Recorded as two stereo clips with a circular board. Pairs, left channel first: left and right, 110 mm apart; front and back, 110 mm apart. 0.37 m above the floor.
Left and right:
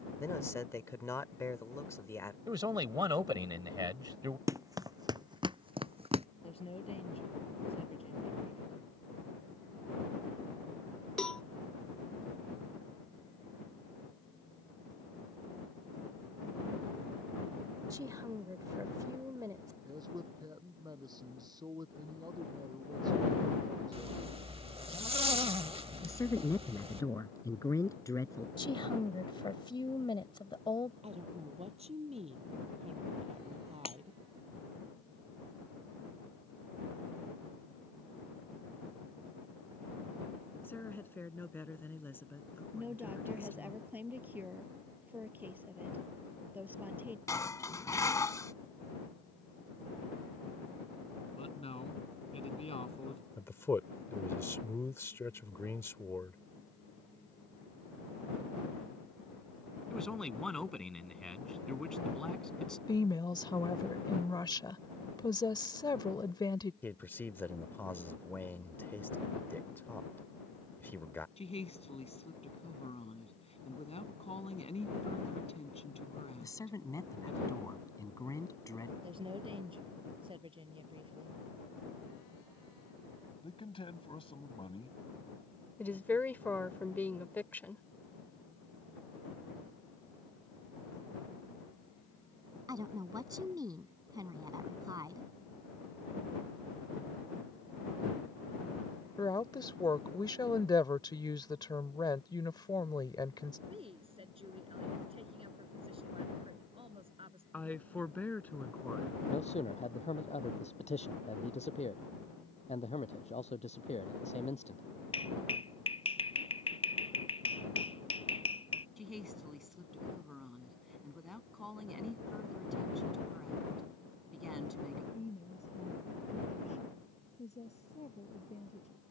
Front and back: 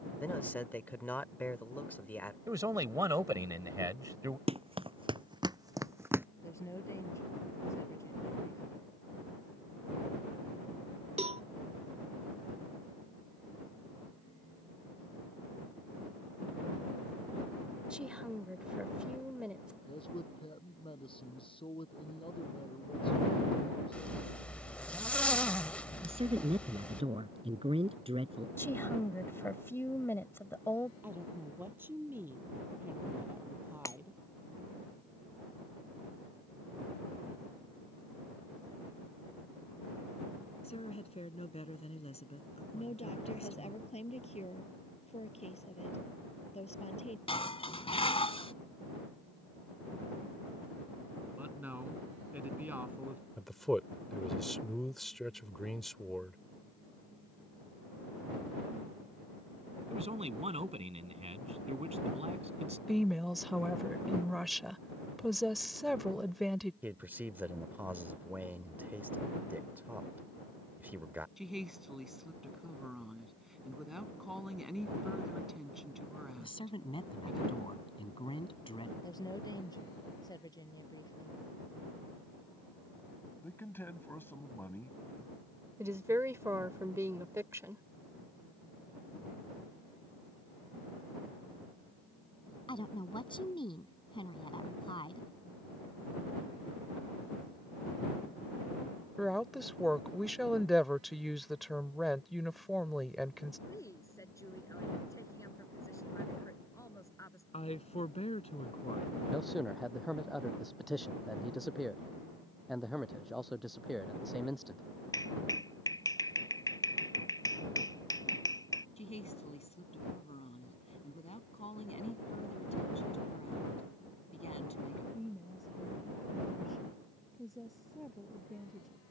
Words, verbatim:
Then it was said they could not bear the looks of the ad. There was only one opening in the hedge. There... There's no danger, said the king. She hungered for a few minutes. As with patent medicines, so with any other matter whatsoever. The servant met them at the door and grinned dreadfully. She hungered for a few minutes of the old... I don't know what you mean, Hyde. Sarah had fared no better than Elizabeth. No doctor has ever claimed a cure for a case of it, though spontaneous. But no, it'd be awful. At the foot, there was a smooth stretch of green sward. There was only one opening in the hedge, through which the blacks could... Females, however, in Russia, possess several advantages. He had perceived that in the pauses of weighing and tasting, Dick talked. If he were got... She hastily slipped a cover on it, and without calling any further attention to her act... The servant met them at the door and grinned dreadfully. There's no danger, said Virginia briefly. They contend for a sum of money. It is very far from being a fiction. I don't know what you mean, Henrietta replied. Throughout this work, we shall endeavor to use the term rent uniformly and cons- Please, said Julie Elliott, taking up her position by the curtain almost opposite. I forbear to inquire. No sooner had the hermit uttered this petition than he disappeared, and the hermitage also disappeared at the same instant. She hastily slipped a cover on it, and without calling any further attention to her act, began to make... Females, however, possess several advantages.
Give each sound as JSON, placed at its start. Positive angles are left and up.
{"t": 0.2, "sound": "a man speaking", "azimuth_deg": 60}
{"t": 2.5, "sound": "a man speaking", "azimuth_deg": -130}
{"t": 4.5, "sound": "running footsteps", "azimuth_deg": -150}
{"t": 6.4, "sound": "a woman speaking", "azimuth_deg": 65}
{"t": 11.2, "sound": "a cowbell", "azimuth_deg": 175}
{"t": 17.9, "sound": "a woman speaking", "azimuth_deg": -105}
{"t": 19.9, "sound": "a man speaking", "azimuth_deg": -40}
{"t": 23.9, "sound": "a zipper", "azimuth_deg": -75}
{"t": 26.0, "sound": "a woman speaking", "azimuth_deg": 150}
{"t": 28.6, "sound": "a woman speaking", "azimuth_deg": 65}
{"t": 31.0, "sound": "a woman speaking", "azimuth_deg": -110}
{"t": 33.9, "sound": "breaking glass", "azimuth_deg": 65}
{"t": 40.6, "sound": "a woman speaking", "azimuth_deg": 20}
{"t": 42.7, "sound": "a woman speaking", "azimuth_deg": -15}
{"t": 47.3, "sound": "dishes clattering", "azimuth_deg": 30}
{"t": 51.4, "sound": "a man speaking", "azimuth_deg": 105}
{"t": 53.4, "sound": "a man speaking", "azimuth_deg": 85}
{"t": 59.9, "sound": "a man speaking", "azimuth_deg": 175}
{"t": 62.9, "sound": "a woman speaking", "azimuth_deg": 90}
{"t": 66.8, "sound": "a man speaking", "azimuth_deg": 130}
{"t": 71.4, "sound": "a woman speaking", "azimuth_deg": 95}
{"t": 76.4, "sound": "a woman speaking", "azimuth_deg": 35}
{"t": 79.0, "sound": "a woman speaking", "azimuth_deg": -55}
{"t": 83.4, "sound": "a man speaking", "azimuth_deg": 70}
{"t": 85.8, "sound": "a woman speaking", "azimuth_deg": 145}
{"t": 92.7, "sound": "a woman speaking", "azimuth_deg": -40}
{"t": 99.2, "sound": "a woman speaking", "azimuth_deg": 90}
{"t": 103.7, "sound": "a woman speaking", "azimuth_deg": -60}
{"t": 107.5, "sound": "a man speaking", "azimuth_deg": 15}
{"t": 109.3, "sound": "a man speaking", "azimuth_deg": 90}
{"t": 115.1, "sound": "a clap", "azimuth_deg": 60}
{"t": 119.0, "sound": "a woman speaking", "azimuth_deg": 0}
{"t": 125.1, "sound": "a woman speaking", "azimuth_deg": 90}